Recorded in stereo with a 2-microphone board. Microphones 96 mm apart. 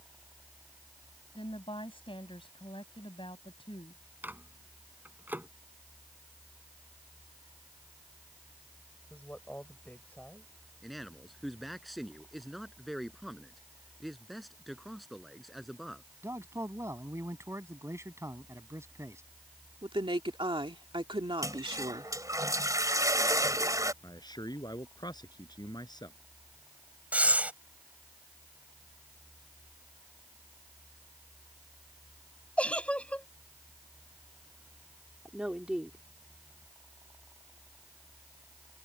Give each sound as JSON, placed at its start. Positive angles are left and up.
{"t": 1.4, "sound": "a woman speaking", "side_deg": 65}
{"t": 4.2, "sound": "a microwave", "side_deg": -20}
{"t": 9.1, "sound": "a woman speaking", "side_deg": 15}
{"t": 10.8, "sound": "a man speaking", "side_deg": 0}
{"t": 16.2, "sound": "a man speaking", "side_deg": -30}
{"t": 19.8, "sound": "a woman speaking", "side_deg": -65}
{"t": 21.4, "sound": "a toilet flushing", "side_deg": -35}
{"t": 24.0, "sound": "a man speaking", "side_deg": 45}
{"t": 27.1, "sound": "breathing", "side_deg": -15}
{"t": 32.6, "sound": "a giggle", "side_deg": 15}
{"t": 35.2, "sound": "a woman speaking", "side_deg": -10}